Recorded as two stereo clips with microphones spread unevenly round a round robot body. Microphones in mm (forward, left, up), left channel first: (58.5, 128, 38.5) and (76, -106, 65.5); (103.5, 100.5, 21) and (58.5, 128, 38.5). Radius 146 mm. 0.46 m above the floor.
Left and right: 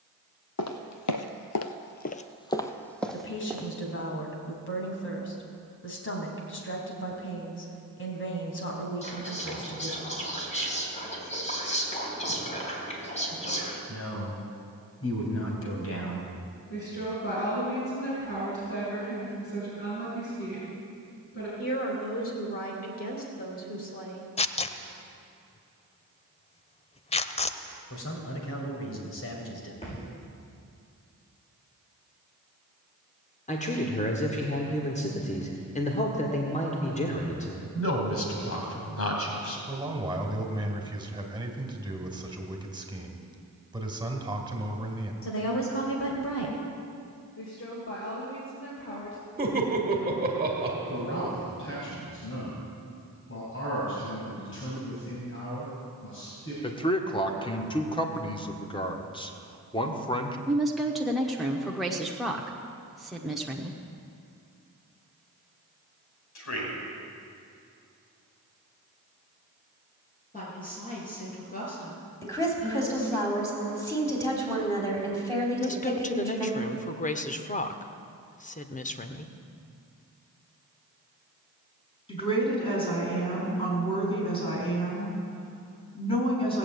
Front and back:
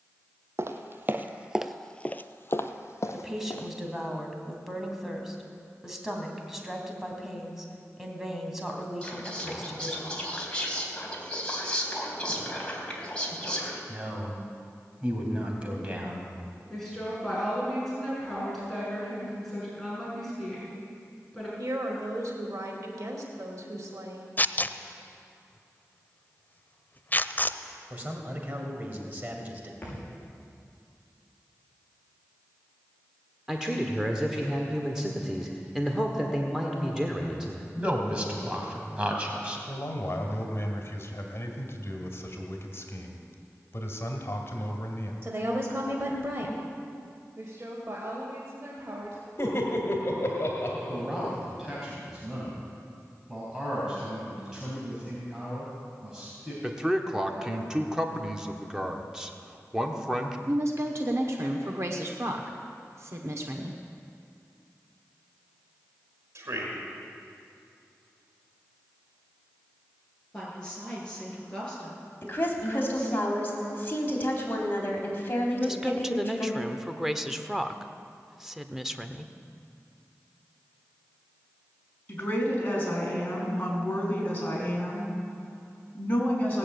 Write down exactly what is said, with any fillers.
The patient was devoured with burning thirst; the stomach, distracted by pains, in vain sought relief in efforts to dissolve. No, he would not go down. They strove by all the means in their power to divert him from such an unlucky scheme. But here are those who write against those who slay. For some unaccountable reason, the savages did. I treated her as if she had human sympathies, in the hope that they might be generated. No, Mister Blockton, not yet. For a long while, the old man refused to have anything to do with such a wicked scheme. But his son talked him over in the end. So they always call me Button Bright. They strove by all the means in their power to... Morale for protection is none, while ours, having determined within the hour, must still... At three o'clock came two companies of the guards. One French... We must go to the next room for Grace's frock, said Miss Rennie. Three. By his side, Saint Augusta. The crisp crystal flowers seemed to touch one another and fairly to... We must go to the next room for Grace's frock, said Miss Rennie. Degraded as I am, unworthy as I am, knowing as I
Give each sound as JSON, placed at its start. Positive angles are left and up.
{"t": 0.6, "sound": "footsteps", "azimuth_deg": 135, "distance_m": 1.3}
{"t": 3.1, "sound": "a woman speaking", "azimuth_deg": 65, "distance_m": 3.0}
{"t": 9.0, "sound": "whispering", "azimuth_deg": 35, "distance_m": 4.0}
{"t": 13.9, "sound": "a man speaking", "azimuth_deg": 80, "distance_m": 4.0}
{"t": 16.7, "sound": "a woman speaking", "azimuth_deg": 55, "distance_m": 6.0}
{"t": 21.6, "sound": "a woman speaking", "azimuth_deg": 140, "distance_m": 2.5}
{"t": 24.4, "sound": "tearing paper", "azimuth_deg": 30, "distance_m": 0.7}
{"t": 27.9, "sound": "a man speaking", "azimuth_deg": 90, "distance_m": 3.0}
{"t": 29.8, "sound": "a thud", "azimuth_deg": 30, "distance_m": 7.0}
{"t": 33.5, "sound": "a man speaking", "azimuth_deg": 55, "distance_m": 1.6}
{"t": 37.8, "sound": "a man speaking", "azimuth_deg": 80, "distance_m": 3.0}
{"t": 39.7, "sound": "a man speaking", "azimuth_deg": -10, "distance_m": 2.5}
{"t": 45.2, "sound": "a woman speaking", "azimuth_deg": 105, "distance_m": 2.0}
{"t": 47.4, "sound": "a woman speaking", "azimuth_deg": 115, "distance_m": 2.5}
{"t": 49.4, "sound": "laughter", "azimuth_deg": -25, "distance_m": 1.9}
{"t": 50.9, "sound": "a man speaking", "azimuth_deg": 65, "distance_m": 4.0}
{"t": 56.6, "sound": "a man speaking", "azimuth_deg": 55, "distance_m": 1.5}
{"t": 60.5, "sound": "a woman speaking", "azimuth_deg": 175, "distance_m": 0.9}
{"t": 66.3, "sound": "a man speaking", "azimuth_deg": 120, "distance_m": 5.0}
{"t": 70.3, "sound": "a woman speaking", "azimuth_deg": 40, "distance_m": 6.5}
{"t": 72.2, "sound": "a woman speaking", "azimuth_deg": 20, "distance_m": 4.0}
{"t": 75.5, "sound": "a woman speaking", "azimuth_deg": 55, "distance_m": 1.1}
{"t": 82.1, "sound": "a woman speaking", "azimuth_deg": 30, "distance_m": 5.5}